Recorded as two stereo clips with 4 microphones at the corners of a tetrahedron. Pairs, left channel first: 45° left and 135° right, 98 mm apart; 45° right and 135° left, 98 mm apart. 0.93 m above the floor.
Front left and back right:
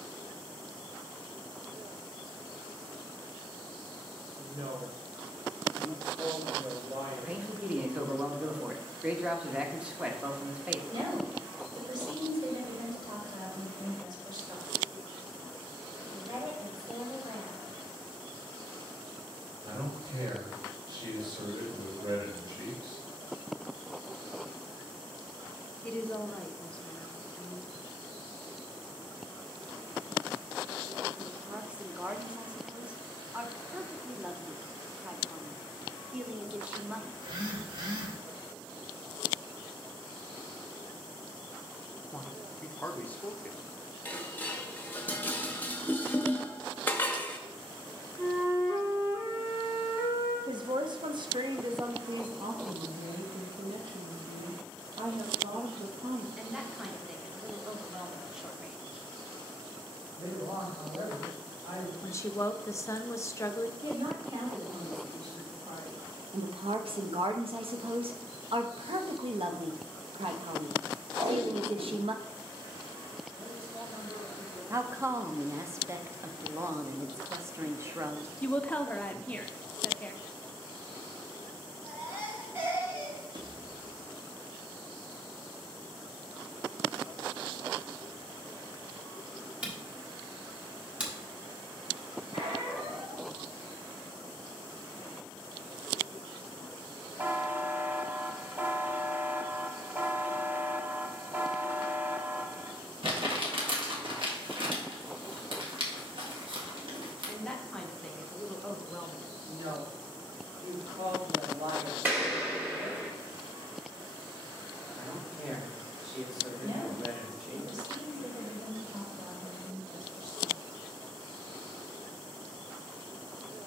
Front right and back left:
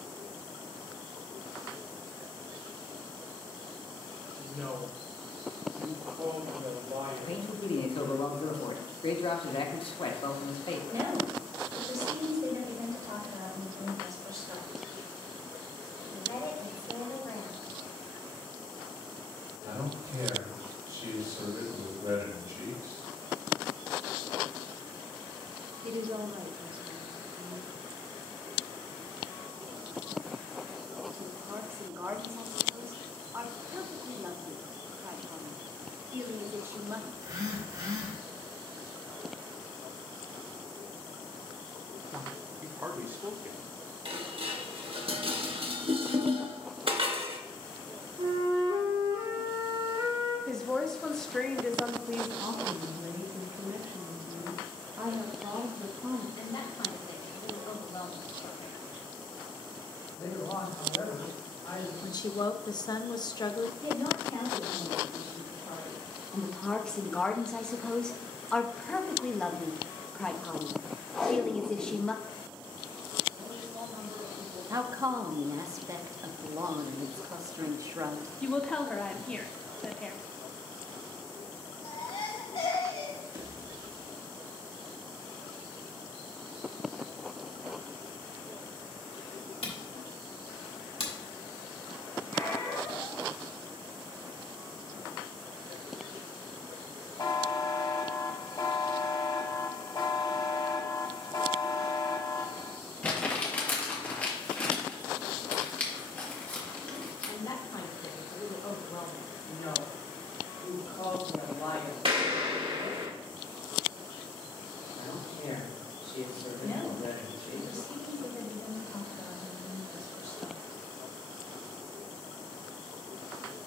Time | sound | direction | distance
4.4 | a woman speaking | 125° right | 1.1 m
7.2 | a man speaking | 60° right | 1.1 m
10.9 | a woman speaking | 175° right | 3.5 m
16.0 | a woman speaking | 95° right | 3 m
19.6 | a man speaking | 175° right | 3 m
25.8 | a woman speaking | 120° left | 0.6 m
31.2 | a woman speaking | 160° left | 0.7 m
37.1 | a phone buzzing | 175° right | 3.5 m
42.1 | a man speaking | 95° left | 0.6 m
44.0 | dishes clattering | 115° left | 0.7 m
48.2 | a flute | 160° left | 2.5 m
50.5 | a woman speaking | 125° right | 0.7 m
52.4 | a woman speaking | 160° right | 1.0 m
56.4 | a woman speaking | 50° right | 1.1 m
60.1 | a woman speaking | 90° right | 3.5 m
62.0 | a woman speaking | 10° right | 0.6 m
63.8 | a woman speaking | 90° right | 2.5 m
66.3 | a woman speaking | 125° right | 0.7 m
71.1 | tape being pulled | 130° right | 1.8 m
73.4 | a man speaking | 165° left | 1.6 m
74.7 | a woman speaking | 175° left | 0.6 m
78.4 | a woman speaking | 5° left | 0.5 m
81.8 | a baby crying | 70° right | 2.5 m
83.3 | a pop | 175° right | 1.2 m
89.6 | a camera shutter | 55° right | 1.5 m
92.3 | a squeak | 110° right | 2.5 m
97.2 | a buzzer | 70° right | 0.6 m
103.0 | crumpling | 115° right | 1.6 m
107.3 | a woman speaking | 35° right | 0.9 m
109.4 | a woman speaking | 90° right | 3 m
112.0 | an explosion | 155° left | 2.5 m
115.0 | a man speaking | 50° right | 1.9 m
116.6 | a woman speaking | 95° right | 3 m